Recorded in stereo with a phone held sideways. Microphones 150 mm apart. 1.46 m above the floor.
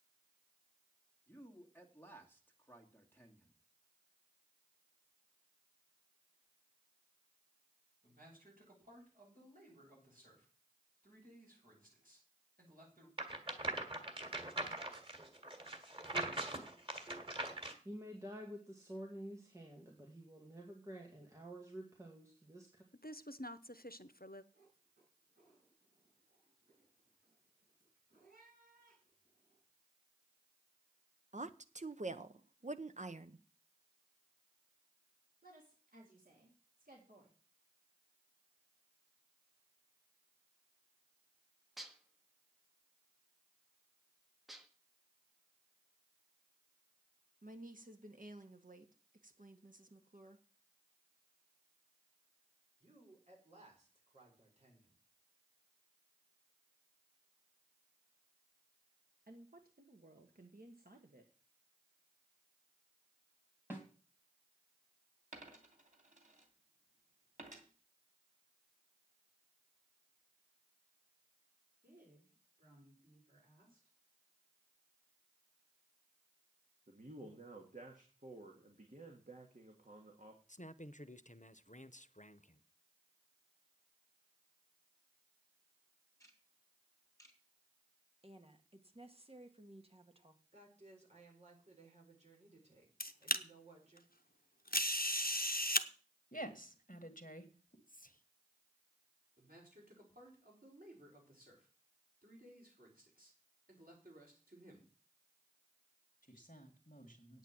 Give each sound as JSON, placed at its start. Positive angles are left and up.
{"t": 1.3, "sound": "a man speaking", "side_deg": 15, "distance_m": 2.5}
{"t": 8.0, "sound": "a man speaking", "side_deg": -70, "distance_m": 9.0}
{"t": 13.2, "sound": "a rattle", "side_deg": -35, "distance_m": 1.8}
{"t": 17.9, "sound": "a woman speaking", "side_deg": -20, "distance_m": 2.0}
{"t": 22.9, "sound": "a woman speaking", "side_deg": 85, "distance_m": 0.7}
{"t": 24.5, "sound": "a cat meowing", "side_deg": -80, "distance_m": 7.0}
{"t": 31.3, "sound": "a woman speaking", "side_deg": -55, "distance_m": 0.8}
{"t": 35.4, "sound": "a woman speaking", "side_deg": -70, "distance_m": 3.5}
{"t": 41.8, "sound": "dishes clattering", "side_deg": 0, "distance_m": 1.2}
{"t": 47.4, "sound": "a woman speaking", "side_deg": -65, "distance_m": 1.6}
{"t": 52.8, "sound": "a man speaking", "side_deg": -50, "distance_m": 4.5}
{"t": 59.3, "sound": "a woman speaking", "side_deg": -85, "distance_m": 1.4}
{"t": 63.7, "sound": "a snare drum", "side_deg": -15, "distance_m": 3.0}
{"t": 65.3, "sound": "a dropped coin", "side_deg": -60, "distance_m": 2.5}
{"t": 71.8, "sound": "a woman speaking", "side_deg": -80, "distance_m": 6.0}
{"t": 76.9, "sound": "a man speaking", "side_deg": -60, "distance_m": 1.8}
{"t": 80.5, "sound": "a man speaking", "side_deg": 55, "distance_m": 0.7}
{"t": 86.2, "sound": "ticking", "side_deg": 20, "distance_m": 2.5}
{"t": 88.2, "sound": "a woman speaking", "side_deg": -40, "distance_m": 1.5}
{"t": 90.5, "sound": "a woman speaking", "side_deg": -50, "distance_m": 4.5}
{"t": 93.0, "sound": "a camera shutter", "side_deg": 80, "distance_m": 0.7}
{"t": 96.3, "sound": "a woman speaking", "side_deg": 60, "distance_m": 1.9}
{"t": 97.9, "sound": "whispering", "side_deg": 65, "distance_m": 0.9}
{"t": 99.4, "sound": "a man speaking", "side_deg": -75, "distance_m": 4.5}
{"t": 106.2, "sound": "a woman speaking", "side_deg": 65, "distance_m": 1.9}